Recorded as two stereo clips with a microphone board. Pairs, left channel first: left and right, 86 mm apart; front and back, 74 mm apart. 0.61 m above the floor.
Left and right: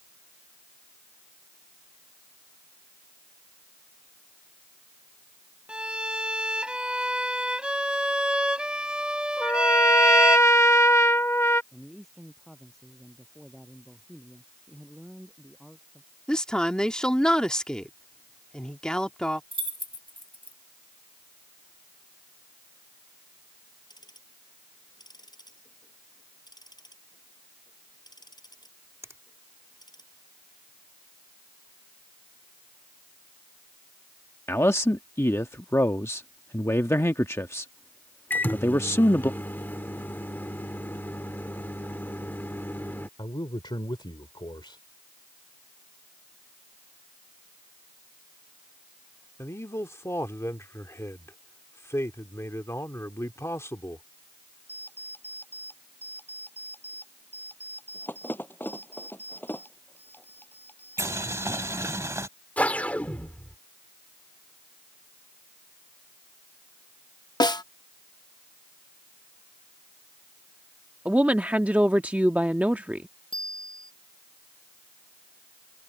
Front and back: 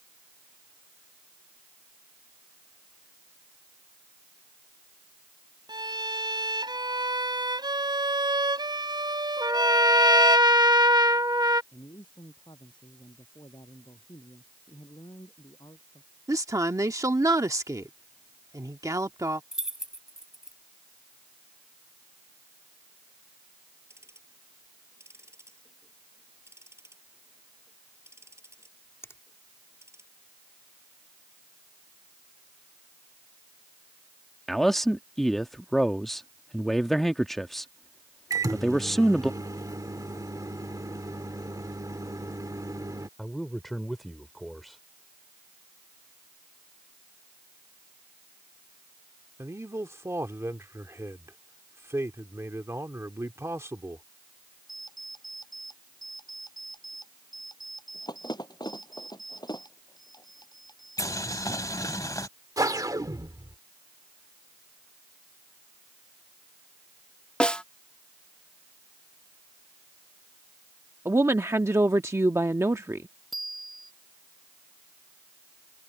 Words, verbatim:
In the eastern provinces and before that in Bohemia, he had learned the art of... This time they shall not escape. And he galloped off. Alice and Edith rose and waved their handkerchiefs, but they were soon to... I will return with you, of course. An evil thought had entered her head. Fate had made it honorably possible. A woman handed over to you by a notary.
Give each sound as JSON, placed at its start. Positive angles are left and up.
{"t": 5.7, "sound": "a violin", "azimuth_deg": -170}
{"t": 9.4, "sound": "a trumpet", "azimuth_deg": 150}
{"t": 11.7, "sound": "a man speaking", "azimuth_deg": 0}
{"t": 16.3, "sound": "a woman speaking", "azimuth_deg": 165}
{"t": 19.5, "sound": "keys jangling", "azimuth_deg": -100}
{"t": 23.9, "sound": "ticking", "azimuth_deg": 125}
{"t": 29.0, "sound": "a finger snap", "azimuth_deg": -45}
{"t": 34.5, "sound": "a man speaking", "azimuth_deg": 80}
{"t": 38.3, "sound": "a microwave", "azimuth_deg": 155}
{"t": 43.2, "sound": "a man speaking", "azimuth_deg": 90}
{"t": 49.4, "sound": "a man speaking", "azimuth_deg": 140}
{"t": 54.7, "sound": "an alarm clock", "azimuth_deg": 25}
{"t": 61.0, "sound": "boiling", "azimuth_deg": -35}
{"t": 62.6, "sound": "a whoosh", "azimuth_deg": 160}
{"t": 67.4, "sound": "a snare drum", "azimuth_deg": 75}
{"t": 71.0, "sound": "a woman speaking", "azimuth_deg": -155}
{"t": 73.3, "sound": "a bicycle bell", "azimuth_deg": 90}